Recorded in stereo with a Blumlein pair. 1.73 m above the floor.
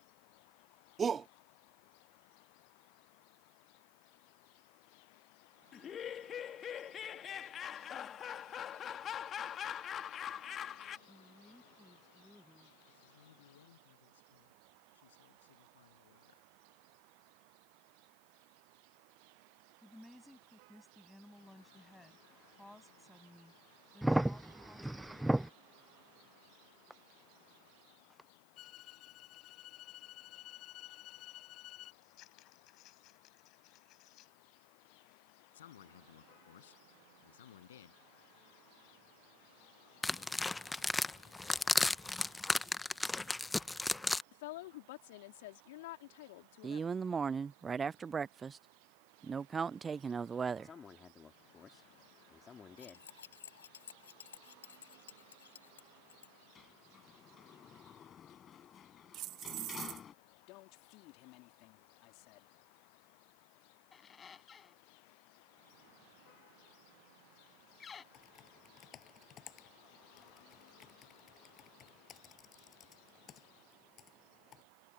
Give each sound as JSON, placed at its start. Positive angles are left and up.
{"t": 1.0, "sound": "a shout", "azimuth_deg": -20}
{"t": 5.7, "sound": "laughter", "azimuth_deg": 25}
{"t": 11.1, "sound": "a woman speaking", "azimuth_deg": 5}
{"t": 12.9, "sound": "a man speaking", "azimuth_deg": 60}
{"t": 19.8, "sound": "a woman speaking", "azimuth_deg": 5}
{"t": 24.0, "sound": "a crack", "azimuth_deg": -5}
{"t": 26.9, "sound": "footsteps", "azimuth_deg": 0}
{"t": 28.6, "sound": "a violin", "azimuth_deg": 35}
{"t": 32.0, "sound": "scissors", "azimuth_deg": 35}
{"t": 35.5, "sound": "a man speaking", "azimuth_deg": 60}
{"t": 40.0, "sound": "tearing paper", "azimuth_deg": 5}
{"t": 44.3, "sound": "a woman speaking", "azimuth_deg": 50}
{"t": 46.6, "sound": "a man speaking", "azimuth_deg": -15}
{"t": 50.6, "sound": "a man speaking", "azimuth_deg": 20}
{"t": 52.8, "sound": "cutlery clinking", "azimuth_deg": 65}
{"t": 56.5, "sound": "a sliding door", "azimuth_deg": 25}
{"t": 59.1, "sound": "keys jangling", "azimuth_deg": -35}
{"t": 60.5, "sound": "a man speaking", "azimuth_deg": 40}
{"t": 63.9, "sound": "a squeak", "azimuth_deg": 20}
{"t": 68.1, "sound": "typing on a keyboard", "azimuth_deg": 30}